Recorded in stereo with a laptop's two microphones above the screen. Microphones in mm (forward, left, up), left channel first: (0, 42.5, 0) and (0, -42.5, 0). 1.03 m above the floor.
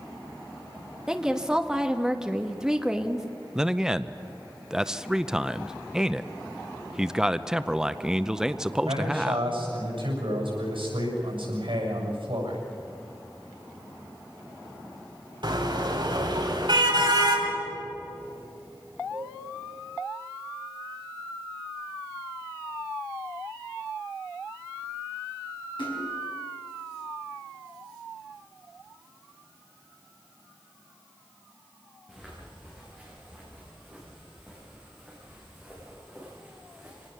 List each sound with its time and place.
1.1 s a woman speaking: 5° right (ahead or behind), 1.1 m
3.5 s a man speaking: 5° right (ahead or behind), 0.6 m
8.8 s a man speaking: 80° right, 7.5 m
15.4 s a car horn: 60° right (ahead or behind), 2.5 m
19.1 s a piano: 25° right (ahead or behind), 6.5 m
25.8 s a splash: 75° left (ahead or behind), 5.5 m
32.1 s footsteps: 5° left (ahead or behind), 7.5 m; by 37.1 s 5° right (ahead or behind), 5.5 m